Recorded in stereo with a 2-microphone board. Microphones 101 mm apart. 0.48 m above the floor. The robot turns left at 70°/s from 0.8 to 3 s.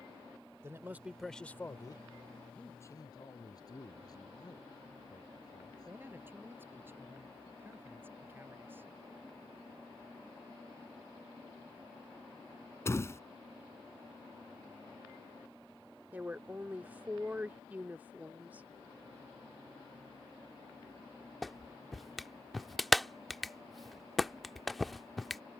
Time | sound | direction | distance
0.6 | a man speaking | 150° right | ?
2.5 | a man speaking | 175° left | ?
5.8 | a man speaking | 20° right (ahead or behind) | ?
12.8 | a door slam | 25° left (ahead or behind) | ?
16.1 | a woman speaking | 15° right (ahead or behind) | ?
21.4 | a clap | centre (ahead or behind) | ?